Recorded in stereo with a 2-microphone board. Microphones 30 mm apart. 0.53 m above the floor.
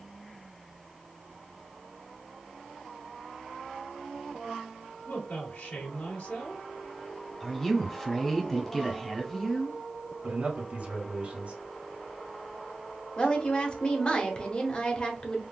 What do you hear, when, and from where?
5.1 s a man speaking: 70° left (ahead or behind), 1.8 m
7.4 s a woman speaking: 10° left (ahead or behind), 1.1 m
10.2 s a man speaking: 45° right (ahead or behind), 1.9 m
13.2 s a woman speaking: 30° left (ahead or behind), 1.0 m